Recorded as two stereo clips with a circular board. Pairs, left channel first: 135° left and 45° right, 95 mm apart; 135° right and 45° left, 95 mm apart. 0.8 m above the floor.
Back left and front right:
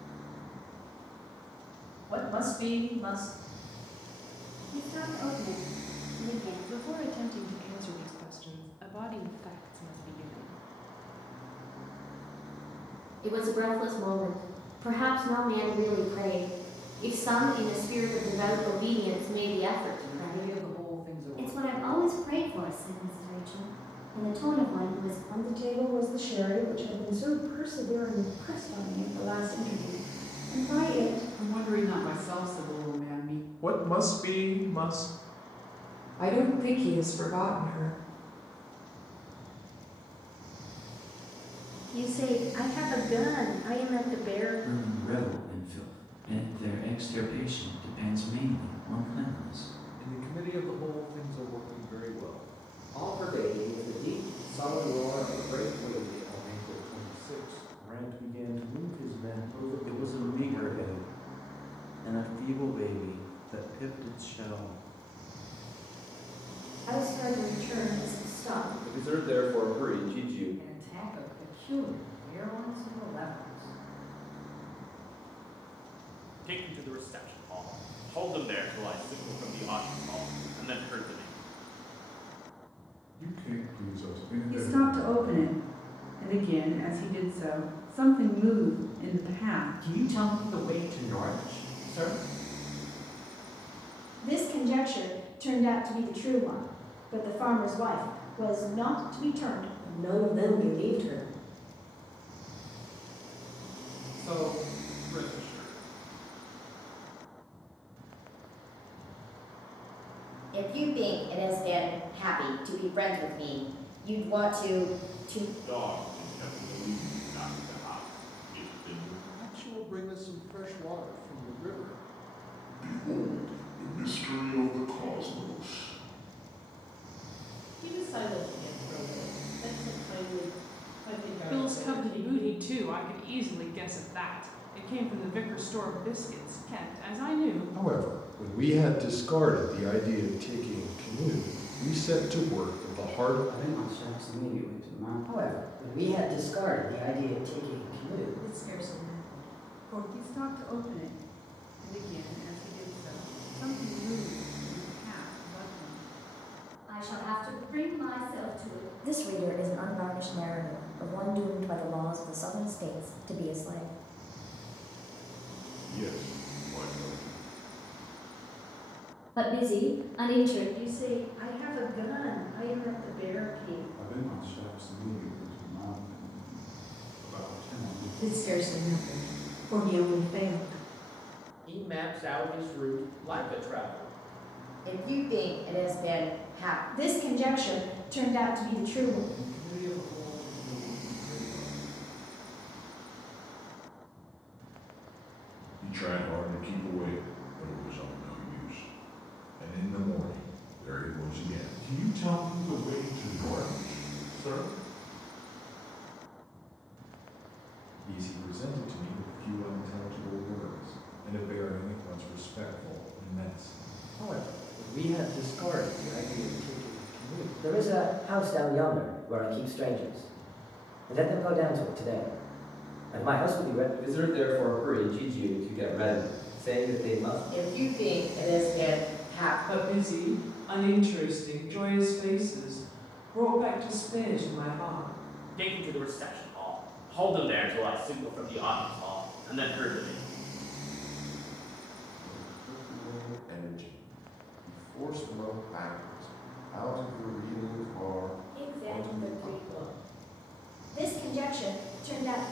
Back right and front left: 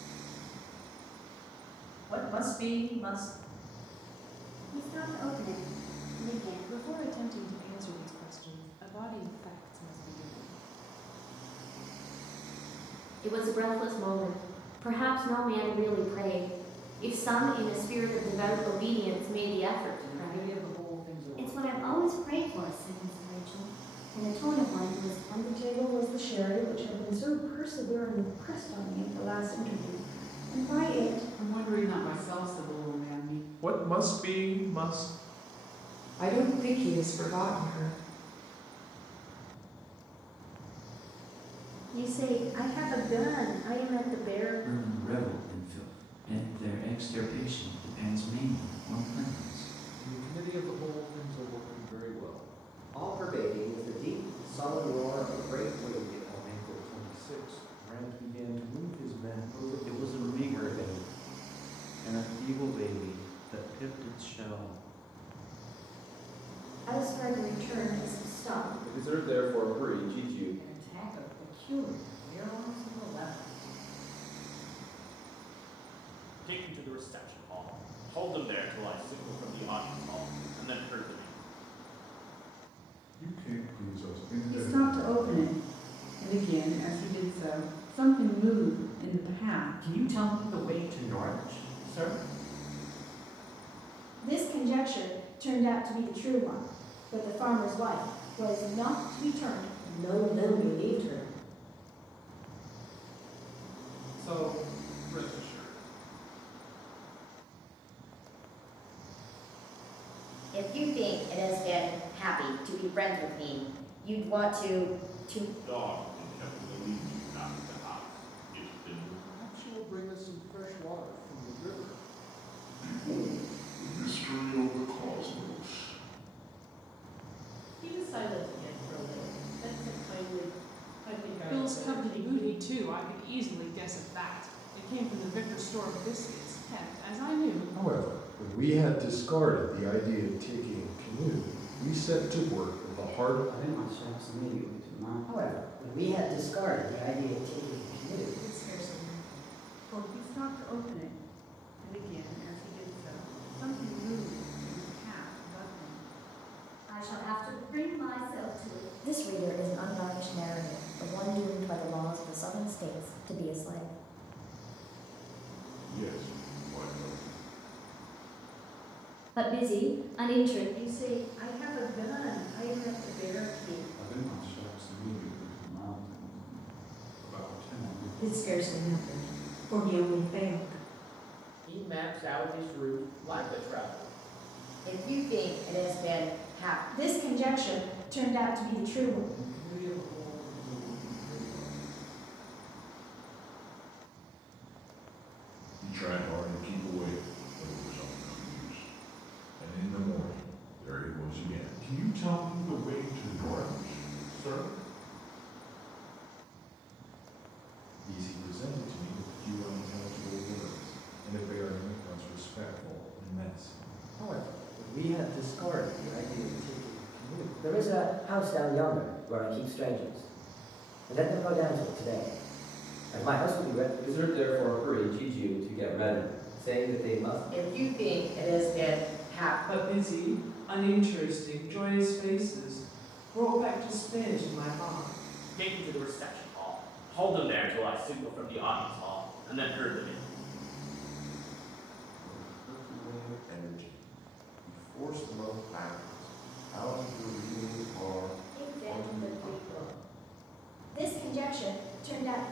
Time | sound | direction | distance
2.1 | a woman speaking | 30° right | 1.7 m
4.7 | a woman speaking | straight ahead | 0.9 m
6.7 | a woman speaking | 155° right | 0.5 m
13.2 | a woman speaking | 25° right | 1.1 m
20.0 | a man speaking | 10° left | 1.1 m
21.4 | a woman speaking | 45° right | 1.7 m
25.3 | a woman speaking | 40° right | 1.5 m
31.4 | a woman speaking | 120° right | 0.9 m
33.6 | a woman speaking | 110° left | 0.6 m
36.2 | a woman speaking | 150° left | 0.7 m
41.9 | a woman speaking | 60° left | 0.6 m
44.6 | a man speaking | 105° left | 1.3 m
50.0 | a man speaking | 70° left | 0.7 m
52.9 | a man speaking | 130° left | 0.5 m
56.3 | a man speaking | 60° right | 0.6 m
59.9 | a man speaking | 115° left | 0.6 m
66.9 | a woman speaking | 35° right | 1.6 m
68.8 | a man speaking | 25° left | 0.9 m
70.6 | a man speaking | 15° left | 1.0 m
76.5 | a man speaking | 20° left | 0.5 m
83.2 | a man speaking | 90° right | 1.2 m
84.5 | a woman speaking | 20° left | 0.9 m
89.8 | a man speaking | 95° left | 1.2 m
94.2 | a woman speaking | 80° left | 1.5 m
99.8 | a woman speaking | 105° right | 0.8 m
104.2 | a man speaking | 10° left | 1.3 m
110.5 | a woman speaking | 35° right | 0.9 m
115.5 | a man speaking | 100° left | 1.5 m
119.3 | a man speaking | 125° right | 0.6 m
122.8 | a man speaking | 50° left | 0.9 m
127.8 | a woman speaking | 115° left | 0.7 m
131.5 | a woman speaking | 20° left | 0.5 m
137.8 | a man speaking | 45° left | 0.6 m
143.5 | a man speaking | 80° left | 0.9 m
145.3 | a man speaking | 5° right | 1.1 m
148.4 | a woman speaking | 10° right | 1.0 m
150.1 | a woman speaking | 95° left | 0.6 m
156.9 | a woman speaking | 85° right | 1.9 m
159.0 | a woman speaking | 85° right | 0.5 m
165.9 | a man speaking | 55° left | 0.6 m
169.4 | a woman speaking | 125° left | 0.6 m
170.7 | a woman speaking | 30° right | 1.1 m
174.0 | a man speaking | 35° right | 0.8 m
178.2 | a woman speaking | 60° right | 1.6 m
181.7 | a man speaking | 40° left | 0.9 m
184.8 | a woman speaking | 5° left | 0.7 m
186.9 | a woman speaking | 85° left | 1.0 m
189.3 | a man speaking | 65° left | 1.0 m
195.8 | a man speaking | 80° left | 0.9 m
201.8 | a man speaking | 105° left | 1.5 m
208.1 | a man speaking | 65° left | 1.2 m
214.2 | a man speaking | 60° left | 0.6 m
217.6 | a man speaking | 75° right | 1.1 m
223.9 | a man speaking | 55° left | 1.7 m
227.5 | a woman speaking | 125° left | 1.0 m
229.7 | a woman speaking | 15° right | 1.5 m
235.6 | a man speaking | 15° left | 1.1 m
242.2 | a man speaking | 175° left | 0.7 m
248.5 | a woman speaking | 60° right | 1.8 m
250.9 | a woman speaking | 175° right | 0.8 m